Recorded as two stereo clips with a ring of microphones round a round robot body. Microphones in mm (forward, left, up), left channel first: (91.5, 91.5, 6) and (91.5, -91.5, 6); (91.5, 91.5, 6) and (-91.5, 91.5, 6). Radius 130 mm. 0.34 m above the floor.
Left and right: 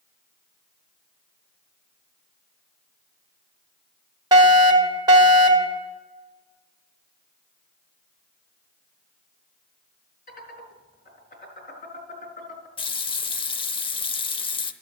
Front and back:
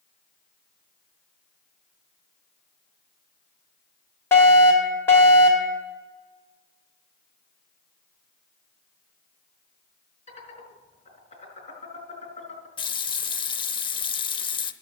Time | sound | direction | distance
4.3 | a fire alarm | 60° right | 2.0 m
10.3 | laughter | 50° left | 4.5 m
12.8 | a running tap | 45° left | 0.7 m